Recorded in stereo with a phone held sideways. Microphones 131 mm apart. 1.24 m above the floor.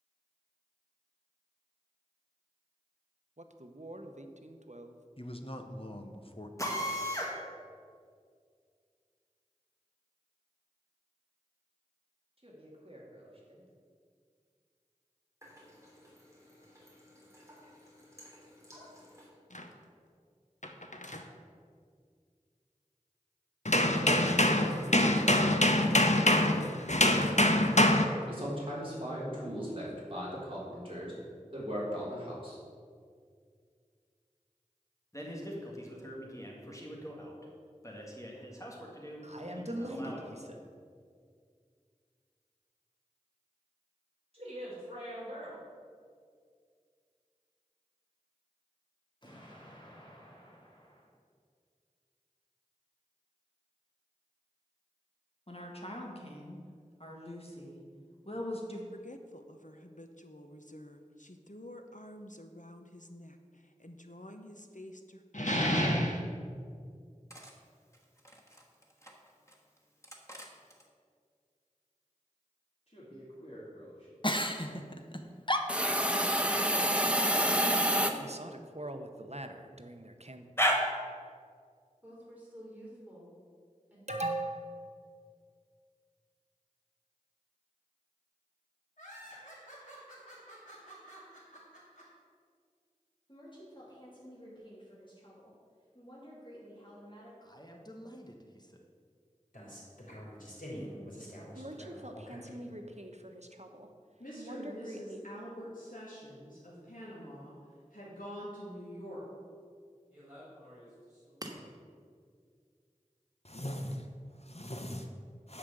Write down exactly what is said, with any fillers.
What the War of eighteen twelve? It was not long before... She would be a queer girl if she didn't. He sometimes fired tools left by the carpenters that worked on the house. Then his difficulties with her began, for she would go out, but as he had his housework to do, I am delighted, he said. She is a frail girl. When our child came, our Lucy, Will was too forgetful of her habitual reserve. She threw her arms around his neck and drawing his face to her. She would be a queer girl if she He sought a quarrel with the latter during their campaign. Both were still youthful and... The merchant felt handsomely repaid for his trouble, and wondered greatly how the matter... I am delighted, he said. Thus, the power of Justinian was established. The merchant felt handsomely repaid for his trouble. Mister and Missus Greatly... Albert Sessions of Panama had gone to New York. He allowed Marius to store...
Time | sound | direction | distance
3.4 | a man speaking | 60° right (ahead or behind) | 0.8 m
5.2 | a man speaking | 45° left (ahead or behind) | 0.8 m
6.6 | a drill | 25° left (ahead or behind) | 1.7 m
12.4 | a man speaking | 45° right (ahead or behind) | 2 m
15.4 | a running tap | 20° right (ahead or behind) | 3 m
19.5 | a cupboard door | 65° left (ahead or behind) | 0.8 m
23.6 | hammering | 60° left (ahead or behind) | 0.7 m
28.2 | a man speaking | 40° right (ahead or behind) | 3.5 m
35.1 | a man speaking | 25° left (ahead or behind) | 1.8 m
39.2 | a man speaking | 55° right (ahead or behind) | 1.3 m
44.3 | a woman speaking | 45° right (ahead or behind) | 4 m
49.2 | an explosion | 35° left (ahead or behind) | 2.5 m
55.5 | a woman speaking | 50° left (ahead or behind) | 1.7 m
58.9 | a woman speaking | 70° left (ahead or behind) | 0.8 m
65.3 | a door slam | 65° left (ahead or behind) | 1.4 m
67.3 | cutlery clinking | 20° left (ahead or behind) | 1.2 m
72.9 | a man speaking | 55° left (ahead or behind) | 2.5 m
74.2 | a giggle | 35° left (ahead or behind) | 0.7 m
75.7 | a hiss | 10° right (ahead or behind) | 0.7 m
78.2 | a man speaking | 55° right (ahead or behind) | 0.7 m
80.6 | a dog barking | 15° left (ahead or behind) | 1.1 m
82.0 | a woman speaking | 10° right (ahead or behind) | 3.5 m
84.1 | an alarm | 55° right (ahead or behind) | 1.0 m
89.0 | laughter | 75° left (ahead or behind) | 2.5 m
93.3 | a woman speaking | 35° left (ahead or behind) | 2.5 m
97.4 | a man speaking | 30° left (ahead or behind) | 0.9 m
99.5 | a man speaking | 80° left | 3.5 m
101.5 | a woman speaking | 55° right (ahead or behind) | 1.0 m
104.2 | a woman speaking | 80° left | 2 m
110.1 | a man speaking | 25° right (ahead or behind) | 4.5 m
111.4 | breaking glass | 30° right (ahead or behind) | 1.1 m
113.5 | a whoosh | 50° left (ahead or behind) | 0.7 m